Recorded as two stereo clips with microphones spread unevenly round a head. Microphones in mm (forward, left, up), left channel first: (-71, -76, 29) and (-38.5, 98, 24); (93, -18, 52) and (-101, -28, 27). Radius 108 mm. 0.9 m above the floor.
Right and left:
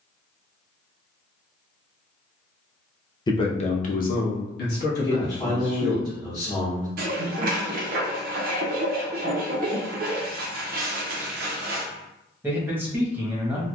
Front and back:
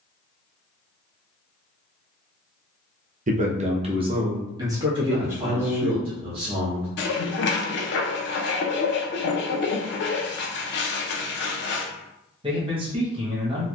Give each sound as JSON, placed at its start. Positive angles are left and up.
{"t": 3.3, "sound": "a man speaking", "azimuth_deg": -160, "distance_m": 0.7}
{"t": 5.0, "sound": "a man speaking", "azimuth_deg": -155, "distance_m": 1.0}
{"t": 7.0, "sound": "dishes clattering", "azimuth_deg": 35, "distance_m": 0.5}
{"t": 12.4, "sound": "a man speaking", "azimuth_deg": 150, "distance_m": 0.8}